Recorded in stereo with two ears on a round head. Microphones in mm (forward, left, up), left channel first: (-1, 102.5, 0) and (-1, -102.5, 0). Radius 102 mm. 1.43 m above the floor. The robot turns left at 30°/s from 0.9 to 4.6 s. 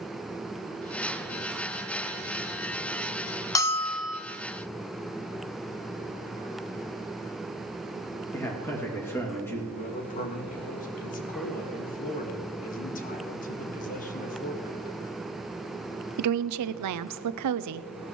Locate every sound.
3.5 s a bell: 15° left (ahead or behind), 0.8 m; by 4.2 s 5° right (ahead or behind), 0.8 m
8.3 s a man speaking: 10° left (ahead or behind), 2.5 m
9.7 s a man speaking: 35° left (ahead or behind), 1.4 m
16.2 s a woman speaking: 75° right (ahead or behind), 0.5 m